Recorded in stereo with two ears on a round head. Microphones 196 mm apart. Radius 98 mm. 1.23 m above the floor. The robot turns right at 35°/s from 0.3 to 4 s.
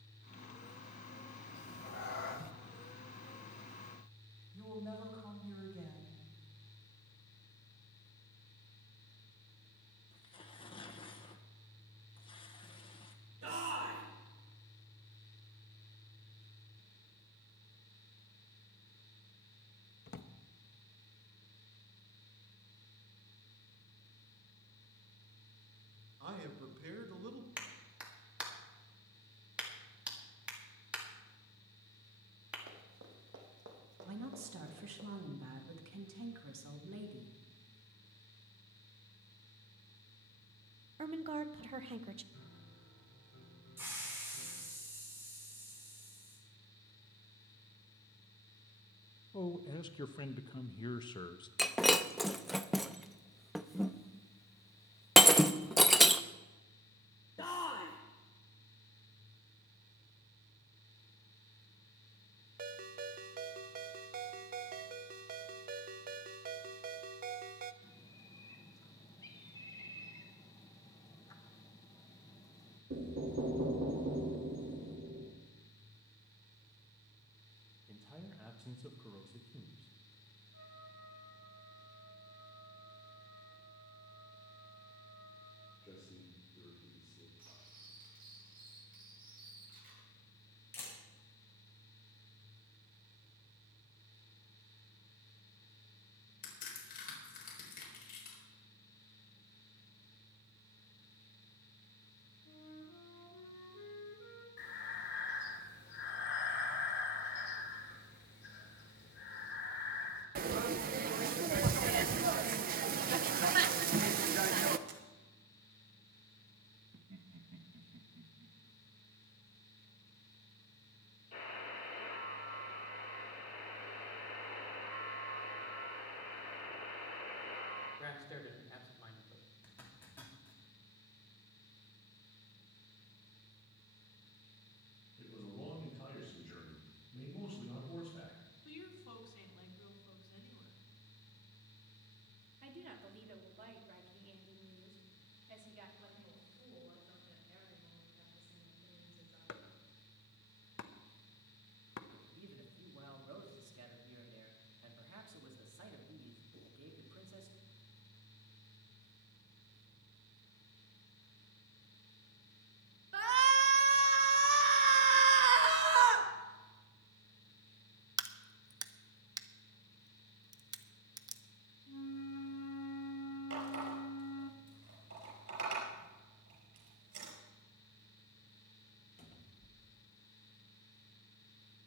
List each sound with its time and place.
1.5 s a cat meowing: 95° left, 0.9 m; by 2.5 s 125° left, 0.9 m
4.5 s a woman speaking: 10° right (ahead or behind), 6 m
10.1 s tearing paper: 25° left (ahead or behind), 0.9 m
13.4 s a shout: 70° right (ahead or behind), 6 m
20.1 s a drawer: 45° left (ahead or behind), 0.6 m
26.2 s a man speaking: 50° right (ahead or behind), 1.5 m
27.6 s a clap: 5° right (ahead or behind), 1.9 m
32.7 s running footsteps: 65° right (ahead or behind), 3 m; by 35.0 s 40° right (ahead or behind), 3.5 m
34.0 s a woman speaking: 65° right (ahead or behind), 2 m
41.0 s a woman speaking: 30° right (ahead or behind), 0.8 m
42.3 s a piano: 65° left (ahead or behind), 8.5 m
43.8 s a hiss: 10° right (ahead or behind), 5 m
49.3 s a man speaking: 20° left (ahead or behind), 0.6 m
51.6 s breaking glass: centre (ahead or behind), 0.5 m
57.4 s a shout: 15° left (ahead or behind), 1.0 m
62.6 s a ringtone: 40° right (ahead or behind), 0.6 m
67.8 s a bird: 15° left (ahead or behind), 1.2 m
72.9 s knocking: 55° right (ahead or behind), 1.9 m
77.9 s a man speaking: 5° right (ahead or behind), 1.1 m
80.5 s a trumpet: 80° right, 4.5 m
85.8 s a man speaking: 15° left (ahead or behind), 4 m
87.4 s cutlery clinking: 40° right (ahead or behind), 5.5 m
90.7 s a camera shutter: 10° left (ahead or behind), 5 m
96.4 s a crack: 40° left (ahead or behind), 4 m
102.5 s a flute: 90° left, 3 m
104.6 s breathing: 55° left (ahead or behind), 2 m
110.3 s frying: 40° right (ahead or behind), 0.5 m
114.9 s a camera shutter: 55° right (ahead or behind), 1.9 m
116.9 s laughter: 70° right (ahead or behind), 1.9 m
121.3 s a buzzer: 35° left (ahead or behind), 7.5 m
128.0 s a man speaking: 15° left (ahead or behind), 3 m
129.6 s a zipper: 10° left (ahead or behind), 2.5 m
135.2 s a man speaking: 20° left (ahead or behind), 5.5 m
138.7 s a woman speaking: 75° left (ahead or behind), 2.5 m
142.6 s a woman speaking: 35° right (ahead or behind), 2.5 m
146.0 s a woman speaking: 45° right (ahead or behind), 5.5 m
149.5 s chopping: 60° left (ahead or behind), 0.8 m
152.1 s a man speaking: 75° right (ahead or behind), 2 m
156.5 s writing: 75° right (ahead or behind), 8.5 m
163.1 s a shout: 55° right (ahead or behind), 1.5 m
168.2 s a crack: 20° right (ahead or behind), 0.5 m
171.9 s a flute: 70° left (ahead or behind), 1.8 m
173.5 s a running tap: 70° right (ahead or behind), 5 m
179.2 s a cupboard door: 35° left (ahead or behind), 1.4 m